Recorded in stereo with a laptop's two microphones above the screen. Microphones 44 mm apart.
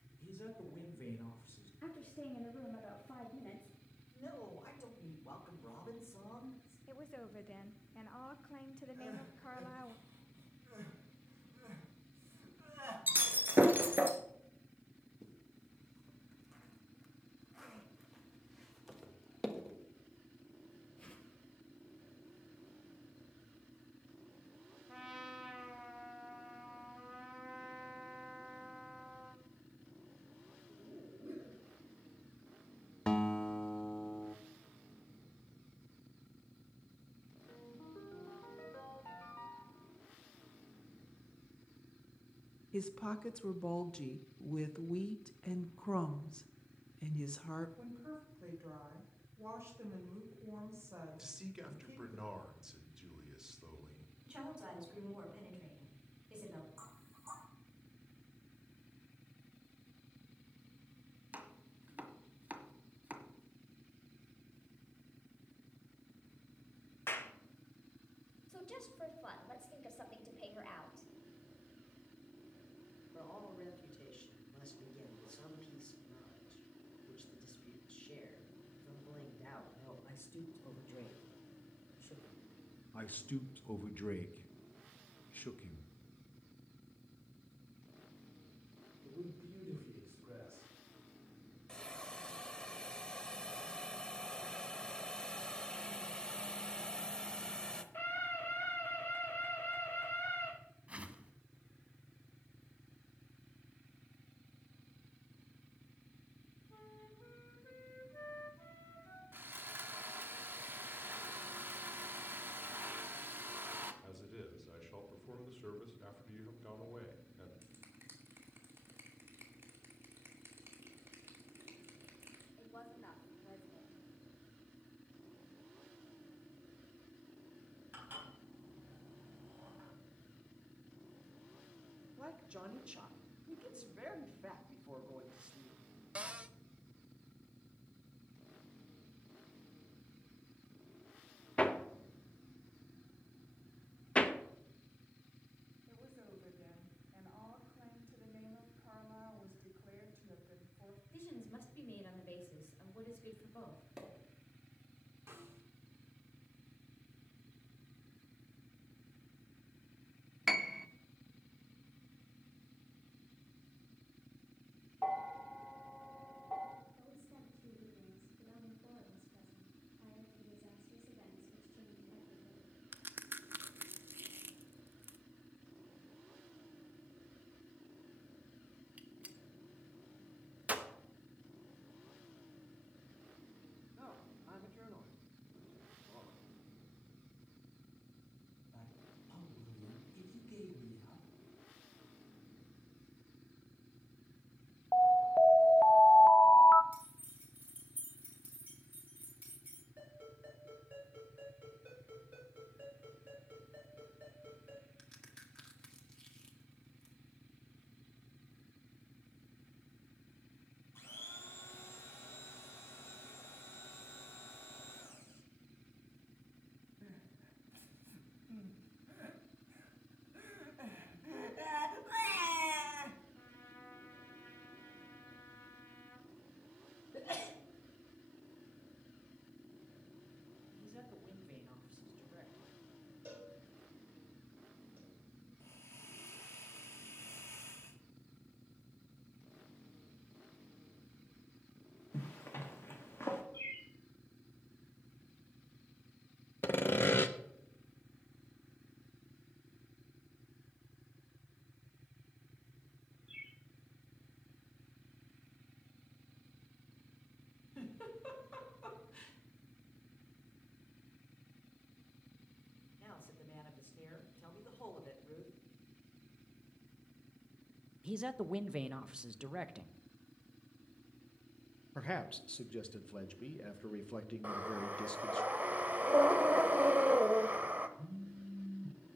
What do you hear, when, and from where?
0.2 s a man speaking: 55° left (ahead or behind), 4 m
1.8 s a woman speaking: 30° left (ahead or behind), 2.5 m
4.1 s a man speaking: 70° left (ahead or behind), 4 m
6.9 s a woman speaking: 20° left (ahead or behind), 0.6 m
8.9 s crying: 75° right (ahead or behind), 2.5 m
13.1 s breaking glass: 45° right (ahead or behind), 1.6 m
15.2 s a zipper: centre (ahead or behind), 1.3 m
21.0 s a whoosh: 30° left (ahead or behind), 3 m
24.9 s a trumpet: 10° right (ahead or behind), 1.1 m
30.7 s laughter: 65° right (ahead or behind), 3.5 m
33.1 s a guitar: 20° left (ahead or behind), 0.6 m
37.5 s a ringtone: 65° left (ahead or behind), 1.9 m
42.7 s a woman speaking: 20° left (ahead or behind), 0.6 m
47.8 s a woman speaking: 75° right (ahead or behind), 3.5 m
51.2 s a man speaking: 15° right (ahead or behind), 2.5 m
54.2 s a woman speaking: 20° right (ahead or behind), 4 m
56.8 s knocking: 75° right (ahead or behind), 4 m
61.3 s chopping: 40° right (ahead or behind), 1.5 m
67.1 s a clap: 60° left (ahead or behind), 1.0 m
68.5 s a woman speaking: 15° left (ahead or behind), 3.5 m
73.1 s a man speaking: 25° left (ahead or behind), 3.5 m
80.0 s a man speaking: 65° left (ahead or behind), 1.8 m
82.9 s a man speaking: 40° left (ahead or behind), 0.8 m
89.0 s a man speaking: 70° right (ahead or behind), 2.5 m
91.7 s a hiss: 20° left (ahead or behind), 0.7 m
97.9 s a scream: 55° left (ahead or behind), 2 m
100.9 s a whoosh: 30° right (ahead or behind), 1.0 m
106.7 s a flute: 75° left (ahead or behind), 1.8 m
109.3 s sawing: 55° right (ahead or behind), 1.1 m
114.0 s a man speaking: centre (ahead or behind), 2.5 m
117.6 s a finger snap: 65° right (ahead or behind), 2.5 m
122.6 s a woman speaking: 55° left (ahead or behind), 2 m
127.9 s dishes clattering: 50° right (ahead or behind), 4.5 m
132.2 s a man speaking: 25° right (ahead or behind), 1.9 m
136.2 s a cupboard door: 25° right (ahead or behind), 0.5 m
141.6 s hammering: 25° left (ahead or behind), 0.9 m
145.9 s a woman speaking: 55° right (ahead or behind), 2.5 m
151.1 s a woman speaking: 55° left (ahead or behind), 3.5 m
154.0 s a pop: 15° right (ahead or behind), 1.5 m
155.3 s a snare drum: 75° right (ahead or behind), 2 m
160.5 s a piano: 5° right (ahead or behind), 0.5 m
165.0 s a bell: centre (ahead or behind), 2.5 m
167.0 s a woman speaking: 70° right (ahead or behind), 3.5 m
172.9 s a crack: 55° right (ahead or behind), 0.6 m
179.0 s a gunshot: 35° right (ahead or behind), 1.1 m
184.0 s a man speaking: 30° right (ahead or behind), 2 m
188.7 s a woman speaking: 75° left (ahead or behind), 5.5 m
194.9 s an alarm: 40° left (ahead or behind), 0.5 m
196.9 s keys jangling: 40° right (ahead or behind), 5.5 m
200.0 s a ringtone: 45° right (ahead or behind), 5.5 m
205.0 s a crack: 15° left (ahead or behind), 1.9 m
210.9 s a blender: 65° left (ahead or behind), 2.5 m
217.0 s crying: 60° right (ahead or behind), 1.3 m
223.3 s a trumpet: 65° left (ahead or behind), 1.9 m
227.1 s a sneeze: 60° left (ahead or behind), 3 m
230.7 s a man speaking: 25° right (ahead or behind), 1.7 m
233.2 s a cowbell: 45° right (ahead or behind), 4 m
235.6 s a hiss: 80° left, 1.1 m
242.1 s a zipper: 70° left (ahead or behind), 1.6 m
243.5 s a bird: 80° left, 4 m
246.6 s sawing: 55° left (ahead or behind), 0.6 m
253.3 s a bird: 20° right (ahead or behind), 1.6 m
257.8 s a giggle: 30° left (ahead or behind), 3.5 m
263.0 s a man speaking: 45° left (ahead or behind), 2.5 m
268.0 s a man speaking: 20° right (ahead or behind), 0.5 m
271.9 s a man speaking: 25° left (ahead or behind), 0.7 m
274.4 s breathing: 40° right (ahead or behind), 0.8 m
278.0 s a phone buzzing: 50° right (ahead or behind), 3 m